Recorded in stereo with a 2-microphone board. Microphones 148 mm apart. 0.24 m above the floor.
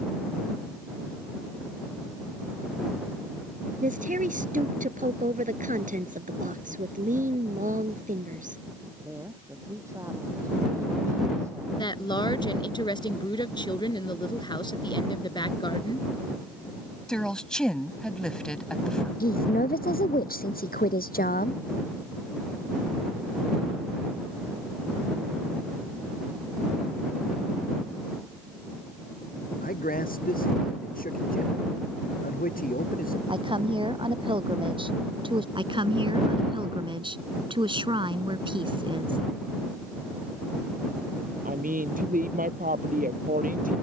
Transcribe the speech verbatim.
Miss Terry stooped to poke over the contents of the box with lean, long fingers. There, the sweet sovereign. That large and interesting brood of children in the little house at the end of the back garden. Cyril's chin had lifted at the front. He's nervous as a witch since he quit his job. I grasped his hand and shook it gently, on which he opened his eyes. I come here on a pilgrimage to a, I come here on a pilgrimage to a shrine where peace is. I mean, to leave my property according to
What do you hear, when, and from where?
3.8 s a woman speaking: 65° right (ahead or behind)
9.0 s a woman speaking: 20° right (ahead or behind)
11.8 s a woman speaking: 30° left (ahead or behind)
17.1 s a woman speaking: 5° left (ahead or behind)
19.2 s a woman speaking: 85° left
29.6 s a man speaking: 75° left (ahead or behind)
33.3 s a woman speaking: 35° right (ahead or behind)
35.5 s a woman speaking: 35° right (ahead or behind)
41.5 s a woman speaking: 70° right (ahead or behind)